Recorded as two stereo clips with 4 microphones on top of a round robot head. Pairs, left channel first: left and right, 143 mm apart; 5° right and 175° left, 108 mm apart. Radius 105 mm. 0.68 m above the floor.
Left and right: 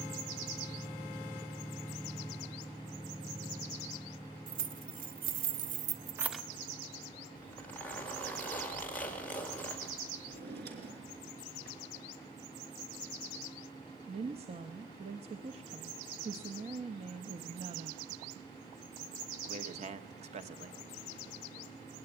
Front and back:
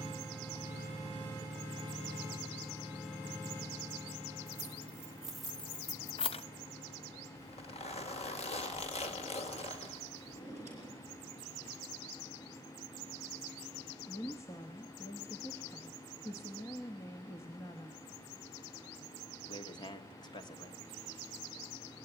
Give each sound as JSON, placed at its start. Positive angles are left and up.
{"t": 4.5, "sound": "keys jangling", "azimuth_deg": -110, "distance_m": 1.7}
{"t": 7.3, "sound": "a zipper", "azimuth_deg": 10, "distance_m": 1.9}
{"t": 10.2, "sound": "a drawer", "azimuth_deg": -80, "distance_m": 3.5}
{"t": 14.1, "sound": "a woman speaking", "azimuth_deg": -65, "distance_m": 1.0}
{"t": 19.4, "sound": "a man speaking", "azimuth_deg": -55, "distance_m": 1.2}